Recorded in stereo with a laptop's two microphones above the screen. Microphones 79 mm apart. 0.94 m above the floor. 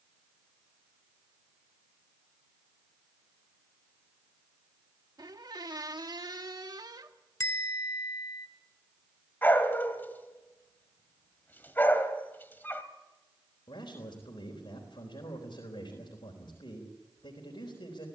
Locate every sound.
5.2 s a squeak: 60° right (ahead or behind), 1.4 m
7.4 s a bell: 40° left (ahead or behind), 1.5 m
9.4 s a dog barking: 25° left (ahead or behind), 2 m
13.7 s a man speaking: 80° left, 4 m